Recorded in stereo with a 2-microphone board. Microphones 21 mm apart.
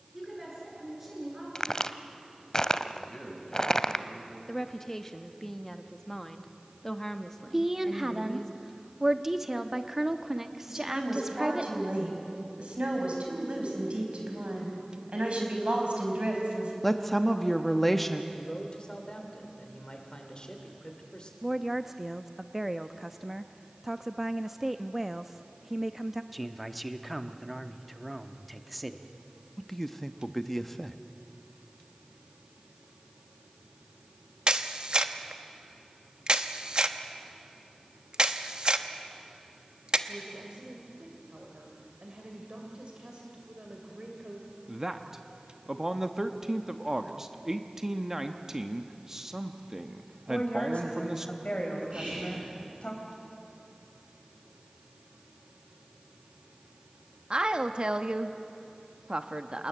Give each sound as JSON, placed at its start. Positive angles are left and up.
{"t": 0.1, "sound": "a woman speaking", "side_deg": -10, "distance_m": 9.5}
{"t": 1.6, "sound": "a crack", "side_deg": 25, "distance_m": 0.7}
{"t": 3.0, "sound": "a man speaking", "side_deg": 35, "distance_m": 5.5}
{"t": 4.5, "sound": "a woman speaking", "side_deg": 20, "distance_m": 1.0}
{"t": 7.5, "sound": "a woman speaking", "side_deg": -15, "distance_m": 1.0}
{"t": 10.7, "sound": "a woman speaking", "side_deg": -60, "distance_m": 4.5}
{"t": 16.8, "sound": "a woman speaking", "side_deg": 10, "distance_m": 0.8}
{"t": 18.3, "sound": "a man speaking", "side_deg": 45, "distance_m": 3.0}
{"t": 21.4, "sound": "a woman speaking", "side_deg": -10, "distance_m": 0.5}
{"t": 26.3, "sound": "a man speaking", "side_deg": 5, "distance_m": 1.0}
{"t": 29.6, "sound": "a man speaking", "side_deg": 15, "distance_m": 0.8}
{"t": 34.5, "sound": "a camera shutter", "side_deg": -40, "distance_m": 0.9}
{"t": 40.1, "sound": "a woman speaking", "side_deg": -50, "distance_m": 2.5}
{"t": 44.7, "sound": "a man speaking", "side_deg": -15, "distance_m": 0.9}
{"t": 50.3, "sound": "a woman speaking", "side_deg": 65, "distance_m": 4.5}
{"t": 51.9, "sound": "whispering", "side_deg": -50, "distance_m": 8.5}
{"t": 57.3, "sound": "a woman speaking", "side_deg": -40, "distance_m": 0.8}